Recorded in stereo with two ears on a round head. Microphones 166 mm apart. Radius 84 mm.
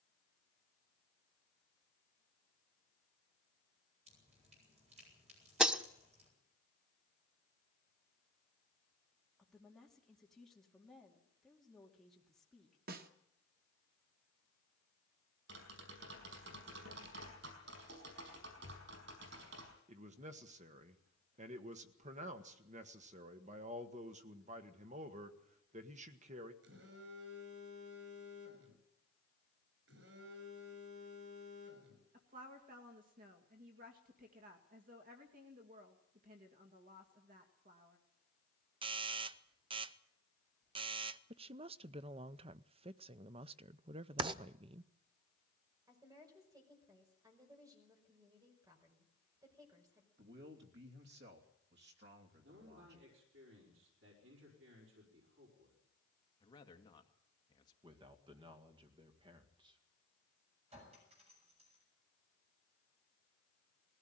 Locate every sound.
4.1 s dripping: 35° right (ahead or behind), 8 m
5.6 s breaking glass: 5° right (ahead or behind), 0.7 m
9.4 s a woman speaking: 5° left (ahead or behind), 2.5 m
12.9 s a snare drum: 50° right (ahead or behind), 1.0 m
15.5 s tapping: 65° right (ahead or behind), 5 m
19.9 s a man speaking: 40° right (ahead or behind), 1.4 m
26.6 s a phone buzzing: 75° right (ahead or behind), 6 m
32.1 s a woman speaking: 50° right (ahead or behind), 2 m
38.8 s a doorbell: 30° right (ahead or behind), 0.6 m
41.3 s a woman speaking: 30° right (ahead or behind), 0.5 m
44.2 s writing: 25° right (ahead or behind), 0.6 m
45.9 s a woman speaking: 20° right (ahead or behind), 5 m
50.2 s a man speaking: 65° right (ahead or behind), 3 m
52.5 s a man speaking: 75° right (ahead or behind), 5 m
56.4 s a man speaking: 25° left (ahead or behind), 2 m
57.8 s a man speaking: 25° right (ahead or behind), 2 m
60.7 s a clink: 35° right (ahead or behind), 7.5 m